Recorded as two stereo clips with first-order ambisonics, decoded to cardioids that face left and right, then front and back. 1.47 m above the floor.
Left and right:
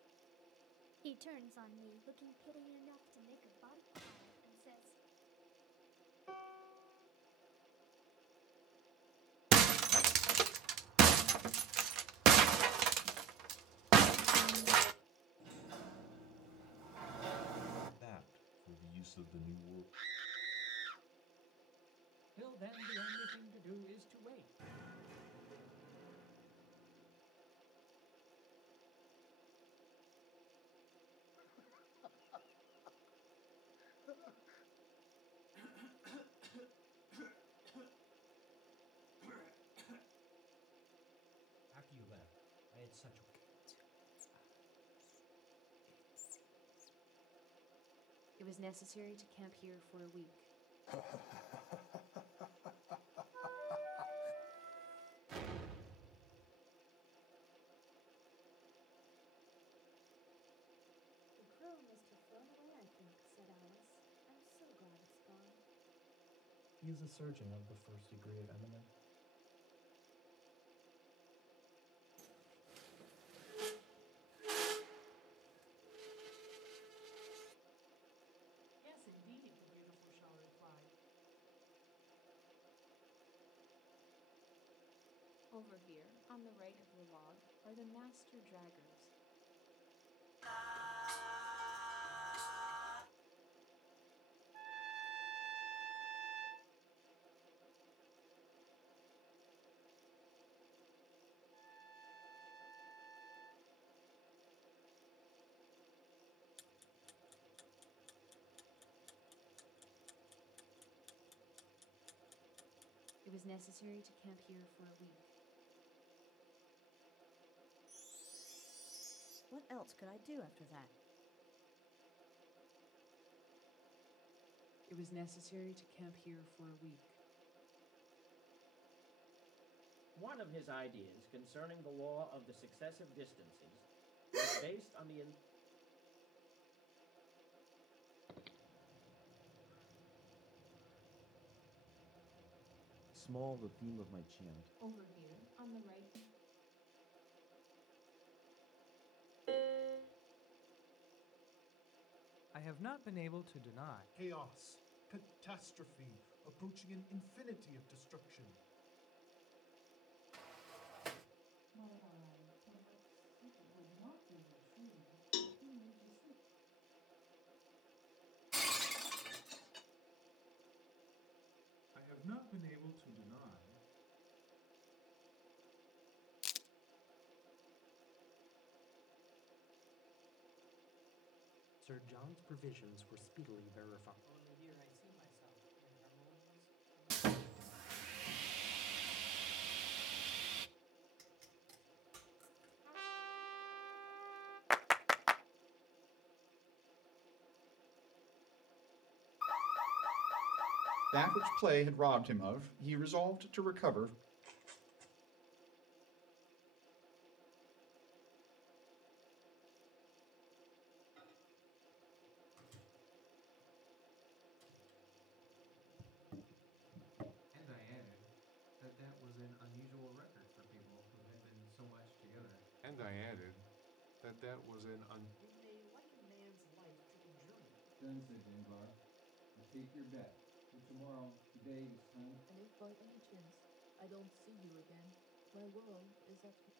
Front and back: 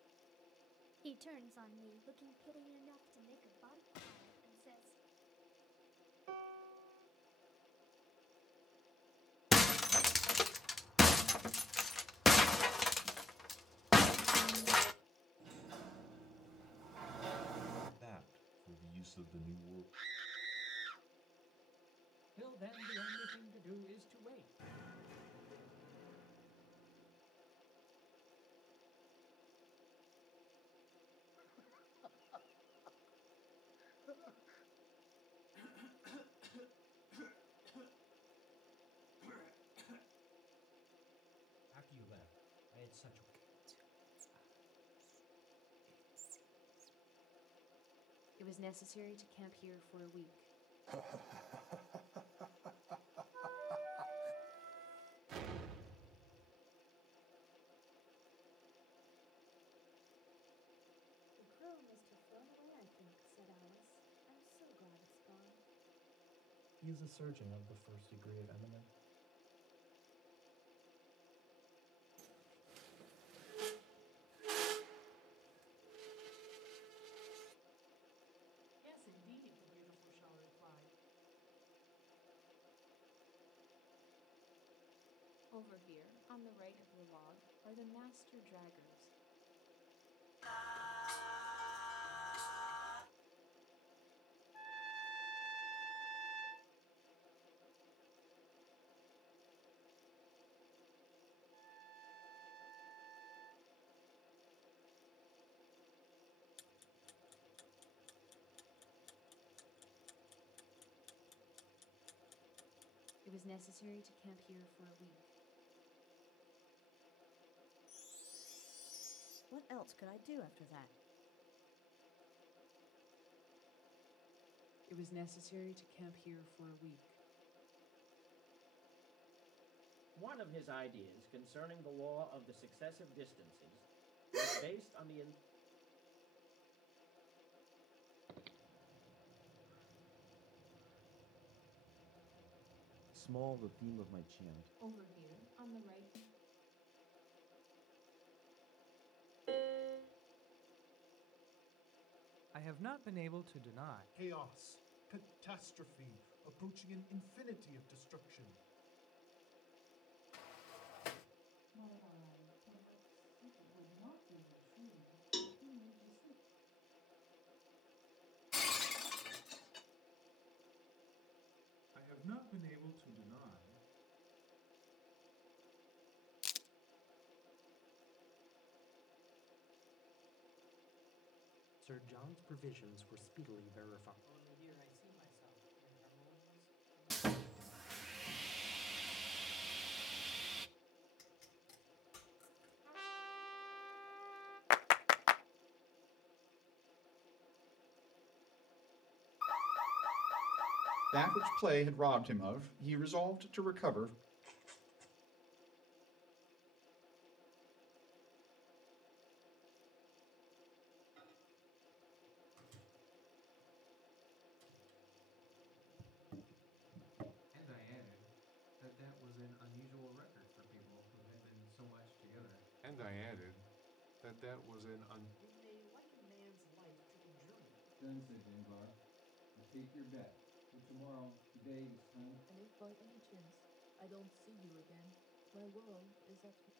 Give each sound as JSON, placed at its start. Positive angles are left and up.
{"t": 1.0, "sound": "a woman speaking", "azimuth_deg": -100, "distance_m": 0.5}
{"t": 4.0, "sound": "a gunshot", "azimuth_deg": -15, "distance_m": 1.1}
{"t": 6.3, "sound": "a piano", "azimuth_deg": 180, "distance_m": 1.5}
{"t": 9.5, "sound": "breaking glass", "azimuth_deg": -75, "distance_m": 1.0}
{"t": 15.4, "sound": "a sliding door", "azimuth_deg": -110, "distance_m": 2.5}
{"t": 18.0, "sound": "a man speaking", "azimuth_deg": 95, "distance_m": 1.8}
{"t": 19.9, "sound": "a scream", "azimuth_deg": -110, "distance_m": 2.5}
{"t": 22.4, "sound": "a man speaking", "azimuth_deg": -80, "distance_m": 2.5}
{"t": 24.6, "sound": "knocking", "azimuth_deg": -45, "distance_m": 4.0}
{"t": 31.4, "sound": "laughter", "azimuth_deg": 55, "distance_m": 1.2}
{"t": 35.5, "sound": "a cough", "azimuth_deg": -50, "distance_m": 6.0}
{"t": 41.7, "sound": "a man speaking", "azimuth_deg": -20, "distance_m": 4.0}
{"t": 43.3, "sound": "whispering", "azimuth_deg": 120, "distance_m": 0.6}
{"t": 48.4, "sound": "a woman speaking", "azimuth_deg": -30, "distance_m": 1.9}
{"t": 50.9, "sound": "laughter", "azimuth_deg": 115, "distance_m": 0.6}
{"t": 53.3, "sound": "a flute", "azimuth_deg": -130, "distance_m": 4.0}
{"t": 55.3, "sound": "an explosion", "azimuth_deg": -130, "distance_m": 1.3}
{"t": 61.4, "sound": "a woman speaking", "azimuth_deg": -25, "distance_m": 3.5}
{"t": 66.8, "sound": "a man speaking", "azimuth_deg": -160, "distance_m": 2.0}
{"t": 72.2, "sound": "a squeak", "azimuth_deg": -140, "distance_m": 0.6}
{"t": 78.8, "sound": "a woman speaking", "azimuth_deg": -85, "distance_m": 6.5}
{"t": 85.5, "sound": "a woman speaking", "azimuth_deg": 25, "distance_m": 1.2}
{"t": 90.4, "sound": "singing", "azimuth_deg": -45, "distance_m": 8.5}
{"t": 94.5, "sound": "a trumpet", "azimuth_deg": -70, "distance_m": 5.0}
{"t": 101.5, "sound": "a trumpet", "azimuth_deg": -145, "distance_m": 1.4}
{"t": 106.6, "sound": "ticking", "azimuth_deg": 15, "distance_m": 0.9}
{"t": 113.2, "sound": "a woman speaking", "azimuth_deg": -70, "distance_m": 2.0}
{"t": 117.9, "sound": "a chime", "azimuth_deg": -35, "distance_m": 5.0}
{"t": 119.5, "sound": "a woman speaking", "azimuth_deg": 5, "distance_m": 0.9}
{"t": 124.9, "sound": "a woman speaking", "azimuth_deg": -20, "distance_m": 2.5}
{"t": 130.2, "sound": "a man speaking", "azimuth_deg": -135, "distance_m": 1.8}
{"t": 134.3, "sound": "a gasp", "azimuth_deg": -110, "distance_m": 2.5}
{"t": 138.3, "sound": "breathing", "azimuth_deg": -160, "distance_m": 2.5}
{"t": 143.1, "sound": "a man speaking", "azimuth_deg": -170, "distance_m": 0.6}
{"t": 144.8, "sound": "a woman speaking", "azimuth_deg": -130, "distance_m": 5.5}
{"t": 146.2, "sound": "a snare drum", "azimuth_deg": -30, "distance_m": 1.0}
{"t": 149.5, "sound": "a piano", "azimuth_deg": -125, "distance_m": 3.0}
{"t": 152.5, "sound": "a man speaking", "azimuth_deg": 140, "distance_m": 0.5}
{"t": 154.2, "sound": "a man speaking", "azimuth_deg": 5, "distance_m": 2.0}
{"t": 160.3, "sound": "a sliding door", "azimuth_deg": -20, "distance_m": 0.9}
{"t": 161.7, "sound": "a woman speaking", "azimuth_deg": -55, "distance_m": 8.5}
{"t": 165.3, "sound": "a cowbell", "azimuth_deg": 80, "distance_m": 1.3}
{"t": 168.5, "sound": "breaking glass", "azimuth_deg": -10, "distance_m": 1.0}
{"t": 171.9, "sound": "a man speaking", "azimuth_deg": -140, "distance_m": 6.0}
{"t": 176.4, "sound": "a crack", "azimuth_deg": 40, "distance_m": 0.6}
{"t": 181.8, "sound": "a man speaking", "azimuth_deg": 50, "distance_m": 1.3}
{"t": 184.2, "sound": "a man speaking", "azimuth_deg": -40, "distance_m": 4.5}
{"t": 187.1, "sound": "sawing", "azimuth_deg": -100, "distance_m": 1.0}
{"t": 191.2, "sound": "a pop", "azimuth_deg": -55, "distance_m": 4.0}
{"t": 192.8, "sound": "a trumpet", "azimuth_deg": -80, "distance_m": 3.5}
{"t": 194.7, "sound": "a clap", "azimuth_deg": 0, "distance_m": 0.6}
{"t": 199.4, "sound": "an alarm", "azimuth_deg": 40, "distance_m": 0.6}
{"t": 201.1, "sound": "a man speaking", "azimuth_deg": -95, "distance_m": 2.5}
{"t": 204.2, "sound": "tearing paper", "azimuth_deg": -90, "distance_m": 2.5}
{"t": 211.2, "sound": "a microwave", "azimuth_deg": -135, "distance_m": 5.5}
{"t": 217.5, "sound": "a man speaking", "azimuth_deg": -65, "distance_m": 7.0}
{"t": 222.8, "sound": "a man speaking", "azimuth_deg": -105, "distance_m": 1.9}
{"t": 225.4, "sound": "a man speaking", "azimuth_deg": -90, "distance_m": 8.0}
{"t": 228.0, "sound": "a man speaking", "azimuth_deg": -50, "distance_m": 7.0}
{"t": 232.5, "sound": "a woman speaking", "azimuth_deg": -75, "distance_m": 3.5}